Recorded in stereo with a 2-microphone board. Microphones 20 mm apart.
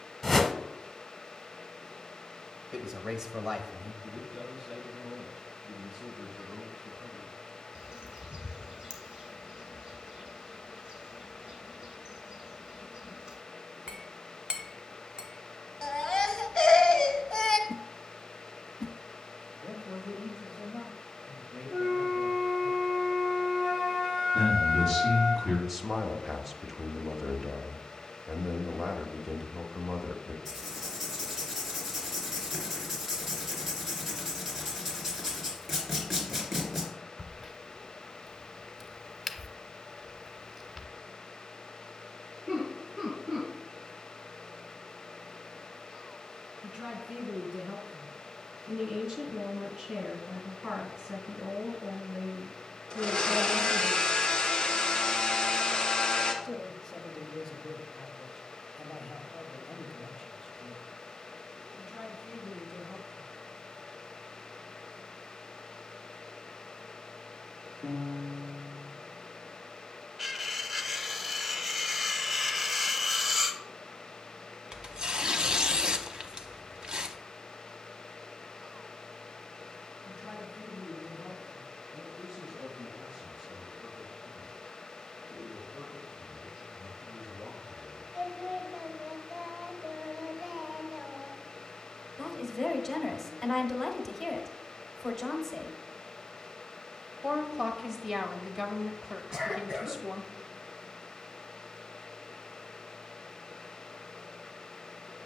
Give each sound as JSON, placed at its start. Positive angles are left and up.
{"t": 0.2, "sound": "a whoosh", "side_deg": 15, "distance_m": 0.8}
{"t": 2.7, "sound": "a man speaking", "side_deg": -30, "distance_m": 1.0}
{"t": 4.0, "sound": "a man speaking", "side_deg": -45, "distance_m": 3.0}
{"t": 7.8, "sound": "a bird", "side_deg": -55, "distance_m": 1.4}
{"t": 13.9, "sound": "a clink", "side_deg": -50, "distance_m": 0.9}
{"t": 15.8, "sound": "a baby crying", "side_deg": 45, "distance_m": 0.8}
{"t": 17.7, "sound": "a whoosh", "side_deg": 45, "distance_m": 0.5}
{"t": 19.6, "sound": "a man speaking", "side_deg": 25, "distance_m": 1.1}
{"t": 21.7, "sound": "a flute", "side_deg": -30, "distance_m": 4.0}
{"t": 24.3, "sound": "a man speaking", "side_deg": 10, "distance_m": 2.0}
{"t": 25.7, "sound": "a man speaking", "side_deg": -10, "distance_m": 0.9}
{"t": 30.4, "sound": "writing", "side_deg": -10, "distance_m": 3.0}
{"t": 37.2, "sound": "a crack", "side_deg": 0, "distance_m": 0.8}
{"t": 42.5, "sound": "laughter", "side_deg": -50, "distance_m": 3.0}
{"t": 46.6, "sound": "a woman speaking", "side_deg": -50, "distance_m": 2.5}
{"t": 48.7, "sound": "a woman speaking", "side_deg": -35, "distance_m": 3.0}
{"t": 52.9, "sound": "a blender", "side_deg": 55, "distance_m": 1.2}
{"t": 56.4, "sound": "a man speaking", "side_deg": 25, "distance_m": 1.1}
{"t": 61.8, "sound": "a woman speaking", "side_deg": -15, "distance_m": 3.5}
{"t": 67.8, "sound": "a piano", "side_deg": -25, "distance_m": 3.5}
{"t": 70.2, "sound": "cutlery clinking", "side_deg": -10, "distance_m": 0.8}
{"t": 74.7, "sound": "tearing paper", "side_deg": -45, "distance_m": 0.5}
{"t": 80.0, "sound": "a woman speaking", "side_deg": 5, "distance_m": 2.5}
{"t": 81.9, "sound": "a man speaking", "side_deg": -40, "distance_m": 4.0}
{"t": 88.1, "sound": "singing", "side_deg": -25, "distance_m": 1.4}
{"t": 92.2, "sound": "a woman speaking", "side_deg": 15, "distance_m": 1.0}
{"t": 97.2, "sound": "a woman speaking", "side_deg": -25, "distance_m": 1.0}
{"t": 99.3, "sound": "a cough", "side_deg": -45, "distance_m": 2.5}